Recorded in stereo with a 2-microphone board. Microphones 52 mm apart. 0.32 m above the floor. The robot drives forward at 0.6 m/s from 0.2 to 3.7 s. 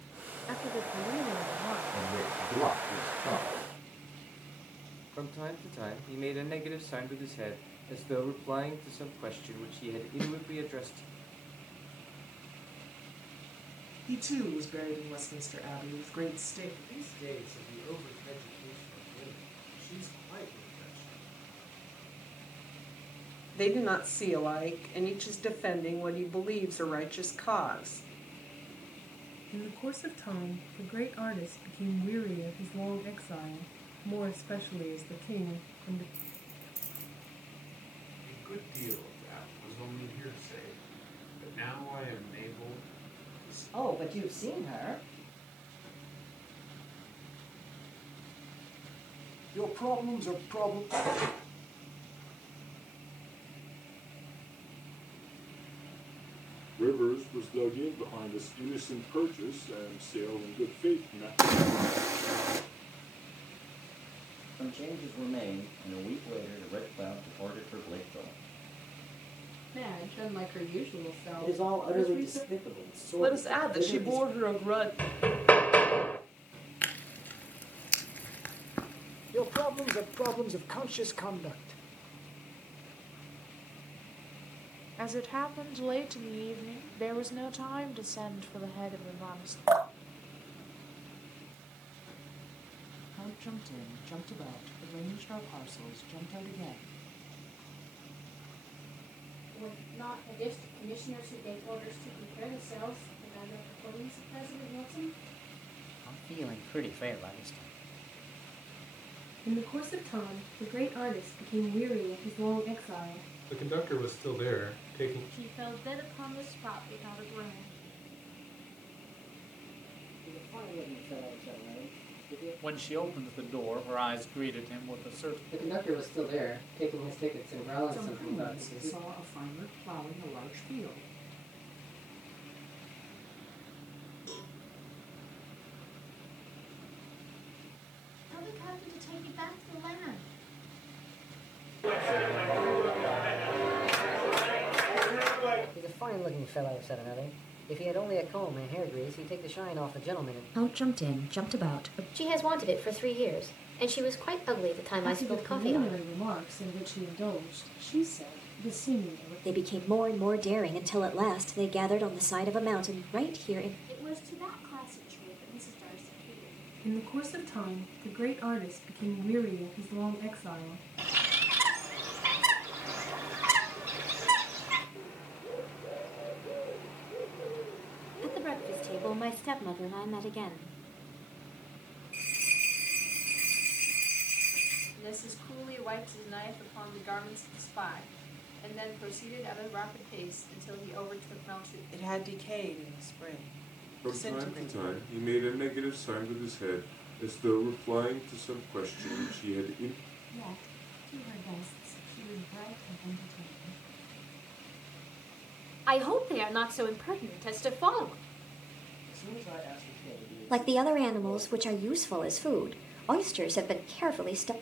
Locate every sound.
0.5 s a woman speaking: 25° left (ahead or behind), 0.9 m; by 1.8 s 20° left (ahead or behind), 1.2 m
1.9 s a man speaking: 20° right (ahead or behind), 5 m
5.2 s a man speaking: 20° right (ahead or behind), 1.1 m
10.2 s a snare drum: 20° left (ahead or behind), 0.6 m
14.1 s a woman speaking: 65° right (ahead or behind), 4.5 m
16.8 s a man speaking: 35° left (ahead or behind), 4 m
23.6 s a woman speaking: 20° left (ahead or behind), 1.8 m
29.5 s a woman speaking: 55° left (ahead or behind), 1.8 m
36.1 s keys jangling: 65° left (ahead or behind), 2.5 m
38.2 s a man speaking: 35° left (ahead or behind), 6 m
43.7 s a man speaking: 10° right (ahead or behind), 2.0 m
49.5 s a man speaking: 25° left (ahead or behind), 2.5 m
50.9 s tearing paper: 10° right (ahead or behind), 4.5 m
56.8 s a man speaking: 5° left (ahead or behind), 8.5 m
61.4 s a splash: 85° right, 1.2 m
64.6 s a man speaking: centre (ahead or behind), 1.8 m
69.7 s a woman speaking: 20° right (ahead or behind), 7 m
71.4 s a man speaking: centre (ahead or behind), 8 m
73.2 s a woman speaking: 10° right (ahead or behind), 2.0 m
75.0 s hammering: 30° left (ahead or behind), 0.9 m
76.8 s tearing paper: 35° left (ahead or behind), 1.0 m
79.3 s a man speaking: 20° left (ahead or behind), 0.9 m
85.0 s a woman speaking: 15° right (ahead or behind), 0.9 m
89.7 s dripping: 70° right (ahead or behind), 1.4 m
93.1 s a woman speaking: 5° left (ahead or behind), 2 m
99.5 s a woman speaking: 25° left (ahead or behind), 6.5 m
106.0 s a man speaking: 10° left (ahead or behind), 1.2 m
109.5 s a woman speaking: 25° right (ahead or behind), 5.5 m
113.5 s a man speaking: 40° left (ahead or behind), 4 m
115.3 s a woman speaking: 50° right (ahead or behind), 2.5 m
120.2 s a man speaking: 5° left (ahead or behind), 7.5 m
122.6 s a man speaking: centre (ahead or behind), 1.6 m
125.5 s a man speaking: 15° right (ahead or behind), 6.5 m
127.9 s a woman speaking: 45° right (ahead or behind), 3.5 m
134.3 s a cowbell: 50° left (ahead or behind), 4.5 m
138.3 s a woman speaking: 55° right (ahead or behind), 3.5 m
141.8 s a clap: 10° right (ahead or behind), 4.5 m
145.8 s a man speaking: 5° left (ahead or behind), 0.9 m
150.6 s a woman speaking: 10° right (ahead or behind), 1.2 m
152.2 s a woman speaking: 20° left (ahead or behind), 1.3 m
155.0 s a woman speaking: 5° left (ahead or behind), 8 m
159.4 s a woman speaking: 20° right (ahead or behind), 1.1 m
163.9 s a woman speaking: 60° right (ahead or behind), 4 m
166.8 s a woman speaking: 50° right (ahead or behind), 4 m
171.0 s a bird: 60° right (ahead or behind), 2.5 m
174.9 s a bird: 35° left (ahead or behind), 3.5 m
178.2 s a woman speaking: 25° left (ahead or behind), 0.9 m
182.1 s a bell: 40° right (ahead or behind), 4.5 m
185.0 s a woman speaking: 30° left (ahead or behind), 2.0 m
191.9 s a woman speaking: 10° left (ahead or behind), 1.4 m
194.0 s a man speaking: 70° right (ahead or behind), 3.5 m
198.9 s a gasp: 15° left (ahead or behind), 5.5 m
200.3 s a woman speaking: 55° left (ahead or behind), 3.5 m
205.9 s a woman speaking: 30° right (ahead or behind), 1.2 m
209.1 s a man speaking: 15° left (ahead or behind), 7.5 m
210.5 s a woman speaking: 20° right (ahead or behind), 1.1 m